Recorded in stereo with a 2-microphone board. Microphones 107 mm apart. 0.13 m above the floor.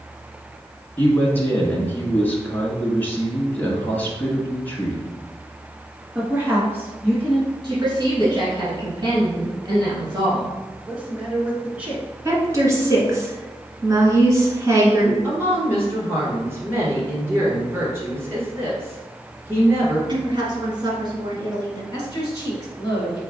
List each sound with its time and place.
1.0 s a man speaking: 15° left (ahead or behind), 1.1 m
6.2 s a woman speaking: 15° right (ahead or behind), 1.7 m
7.6 s a woman speaking: 35° right (ahead or behind), 1.4 m
10.9 s a man speaking: 10° right (ahead or behind), 1.5 m
12.2 s a woman speaking: 25° right (ahead or behind), 1.5 m
15.2 s a woman speaking: 25° right (ahead or behind), 1.5 m
20.1 s a woman speaking: 40° right (ahead or behind), 1.7 m
21.9 s a woman speaking: 30° left (ahead or behind), 1.8 m